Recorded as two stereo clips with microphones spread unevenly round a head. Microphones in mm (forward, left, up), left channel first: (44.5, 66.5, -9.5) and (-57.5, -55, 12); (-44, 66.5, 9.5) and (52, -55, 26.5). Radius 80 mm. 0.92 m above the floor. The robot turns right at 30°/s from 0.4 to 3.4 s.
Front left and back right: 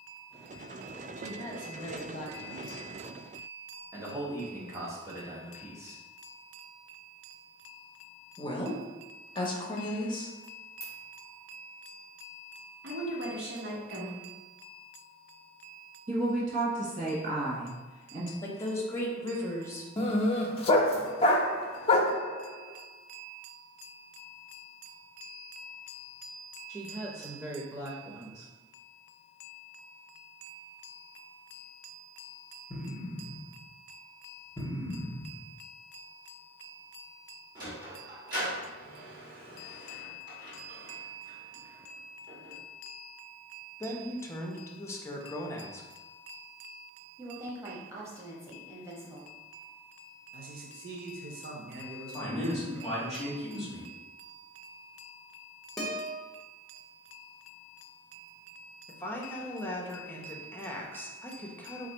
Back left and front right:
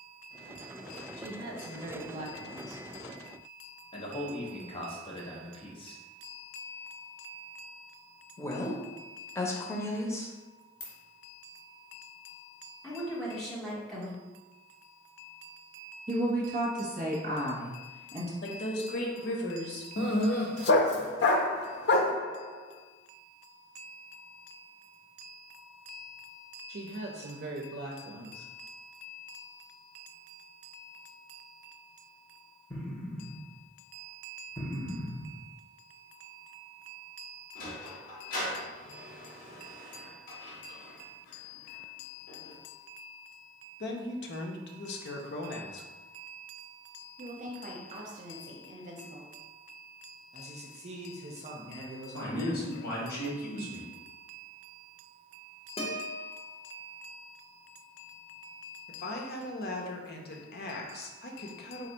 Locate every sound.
1.2 s a woman speaking: 35° right, 0.7 m; by 2.8 s 15° left, 0.7 m
3.9 s a man speaking: 155° left, 1.1 m
8.4 s a woman speaking: 75° left, 0.8 m
10.8 s a ringtone: 125° left, 1.8 m
12.8 s a woman speaking: 150° right, 1.4 m
16.1 s a woman speaking: 90° right, 1.2 m
18.4 s a woman speaking: 125° left, 1.1 m
20.0 s a dog barking: 110° left, 0.7 m
26.7 s a woman speaking: 50° right, 0.5 m
32.7 s an explosion: 65° left, 0.8 m
37.5 s a sliding door: 165° left, 1.9 m
43.8 s a man speaking: 120° left, 0.7 m
47.2 s a woman speaking: 55° right, 0.8 m
50.3 s a man speaking: 100° right, 0.7 m
52.1 s a man speaking: 135° left, 2 m
55.8 s a guitar: 125° left, 1.0 m
58.9 s a woman speaking: 125° left, 0.8 m